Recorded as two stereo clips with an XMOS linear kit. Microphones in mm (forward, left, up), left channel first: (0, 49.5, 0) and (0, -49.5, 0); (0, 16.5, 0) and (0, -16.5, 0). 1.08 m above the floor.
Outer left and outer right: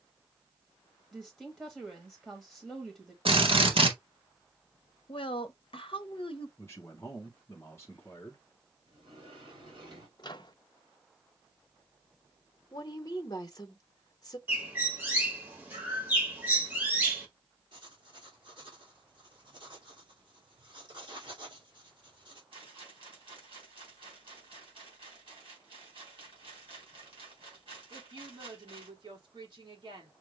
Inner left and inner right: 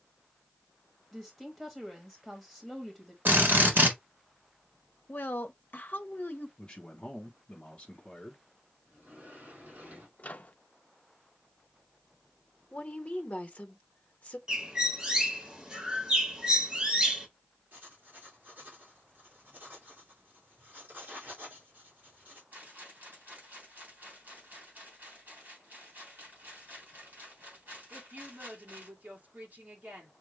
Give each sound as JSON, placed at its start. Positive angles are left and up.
{"t": 1.1, "sound": "a woman speaking", "side_deg": -10, "distance_m": 1.4}
{"t": 3.2, "sound": "a drill", "side_deg": -70, "distance_m": 1.6}
{"t": 5.1, "sound": "a woman speaking", "side_deg": 65, "distance_m": 0.5}
{"t": 6.6, "sound": "a man speaking", "side_deg": 25, "distance_m": 0.9}
{"t": 8.9, "sound": "a sliding door", "side_deg": -55, "distance_m": 4.0}
{"t": 10.2, "sound": "a microwave", "side_deg": 45, "distance_m": 0.6}
{"t": 12.7, "sound": "a woman speaking", "side_deg": 40, "distance_m": 0.9}
{"t": 14.5, "sound": "a bird", "side_deg": -20, "distance_m": 1.5}
{"t": 17.7, "sound": "writing", "side_deg": -50, "distance_m": 2.5}
{"t": 22.5, "sound": "a rattle", "side_deg": -60, "distance_m": 4.0}
{"t": 27.9, "sound": "a woman speaking", "side_deg": -50, "distance_m": 2.0}